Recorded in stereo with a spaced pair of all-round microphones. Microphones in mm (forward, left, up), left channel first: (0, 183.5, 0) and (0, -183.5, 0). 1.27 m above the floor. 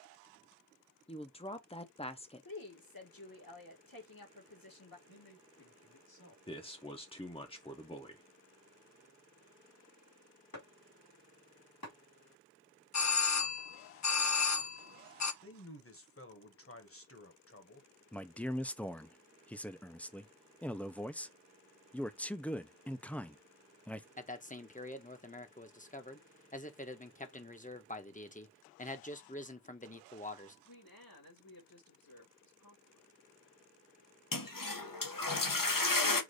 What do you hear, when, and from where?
1.1 s a woman speaking: 15° left (ahead or behind), 0.7 m
2.5 s a woman speaking: 70° left (ahead or behind), 1.8 m
5.1 s a man speaking: 80° left, 2.0 m
6.5 s a man speaking: 15° left (ahead or behind), 0.8 m
10.5 s chopping: 80° left, 2 m
12.9 s a doorbell: 50° left (ahead or behind), 0.5 m
15.4 s a man speaking: 40° left (ahead or behind), 1.3 m
18.1 s a man speaking: 5° left (ahead or behind), 0.5 m
24.2 s a man speaking: 20° left (ahead or behind), 0.8 m
30.7 s a woman speaking: 75° left (ahead or behind), 2.5 m
34.3 s a toilet flushing: 65° left (ahead or behind), 0.7 m